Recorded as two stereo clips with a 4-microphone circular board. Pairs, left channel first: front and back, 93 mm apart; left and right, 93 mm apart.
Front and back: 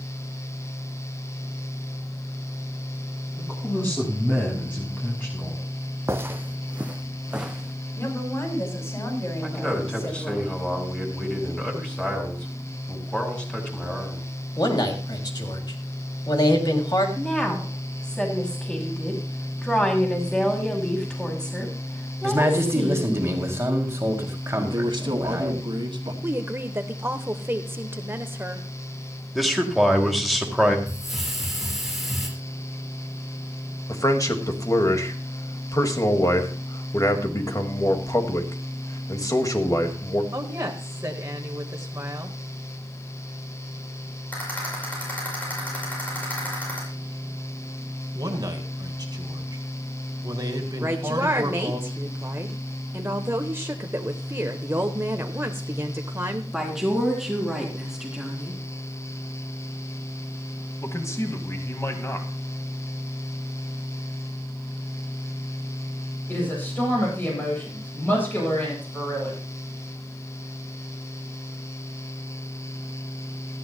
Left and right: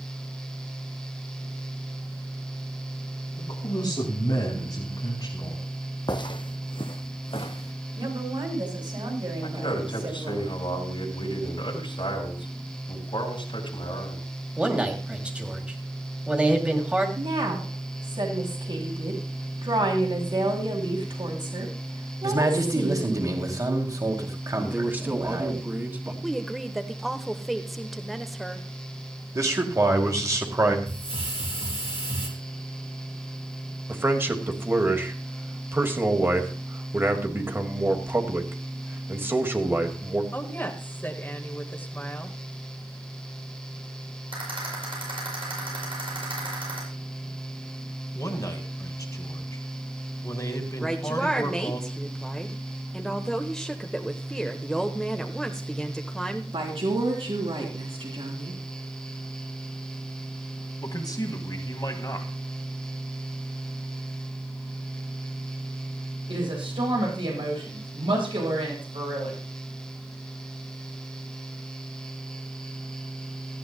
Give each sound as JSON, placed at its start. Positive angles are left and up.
{"t": 3.4, "sound": "a man speaking", "azimuth_deg": 65, "distance_m": 3.0}
{"t": 6.1, "sound": "footsteps", "azimuth_deg": 125, "distance_m": 0.7}
{"t": 8.0, "sound": "a woman speaking", "azimuth_deg": -60, "distance_m": 4.5}
{"t": 9.4, "sound": "a man speaking", "azimuth_deg": 80, "distance_m": 4.0}
{"t": 14.6, "sound": "a man speaking", "azimuth_deg": -15, "distance_m": 2.0}
{"t": 17.2, "sound": "a woman speaking", "azimuth_deg": -80, "distance_m": 2.5}
{"t": 22.2, "sound": "a man speaking", "azimuth_deg": -125, "distance_m": 2.0}
{"t": 24.6, "sound": "a man speaking", "azimuth_deg": -155, "distance_m": 2.5}
{"t": 26.2, "sound": "a woman speaking", "azimuth_deg": 180, "distance_m": 0.9}
{"t": 29.4, "sound": "a man speaking", "azimuth_deg": -90, "distance_m": 1.8}
{"t": 30.9, "sound": "a hiss", "azimuth_deg": -95, "distance_m": 3.5}
{"t": 33.9, "sound": "a man speaking", "azimuth_deg": -35, "distance_m": 1.8}
{"t": 40.3, "sound": "a woman speaking", "azimuth_deg": 145, "distance_m": 1.4}
{"t": 44.3, "sound": "a rattle", "azimuth_deg": -70, "distance_m": 7.0}
{"t": 48.1, "sound": "a man speaking", "azimuth_deg": 140, "distance_m": 2.0}
{"t": 50.8, "sound": "a woman speaking", "azimuth_deg": 170, "distance_m": 1.0}
{"t": 56.5, "sound": "a woman speaking", "azimuth_deg": -95, "distance_m": 3.5}
{"t": 60.8, "sound": "a man speaking", "azimuth_deg": 50, "distance_m": 1.8}
{"t": 66.3, "sound": "a woman speaking", "azimuth_deg": -70, "distance_m": 9.0}